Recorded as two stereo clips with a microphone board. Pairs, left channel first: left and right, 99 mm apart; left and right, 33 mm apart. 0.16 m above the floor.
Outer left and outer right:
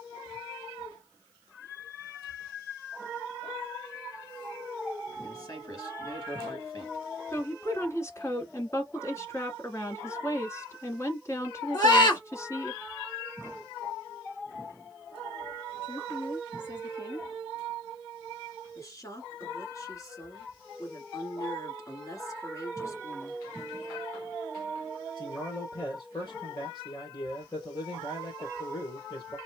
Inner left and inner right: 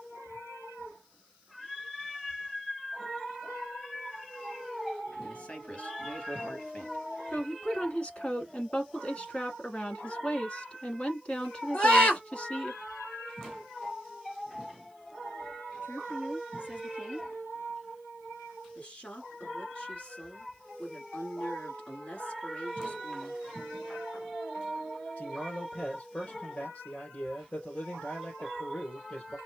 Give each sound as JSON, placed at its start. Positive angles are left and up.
{"t": 5.2, "sound": "a man speaking", "side_deg": 40, "distance_m": 3.0}
{"t": 7.3, "sound": "a woman speaking", "side_deg": 30, "distance_m": 1.5}
{"t": 11.7, "sound": "a scream", "side_deg": 40, "distance_m": 2.5}
{"t": 15.8, "sound": "a woman speaking", "side_deg": 60, "distance_m": 2.5}
{"t": 18.8, "sound": "a woman speaking", "side_deg": 35, "distance_m": 1.9}
{"t": 25.2, "sound": "a man speaking", "side_deg": 45, "distance_m": 2.5}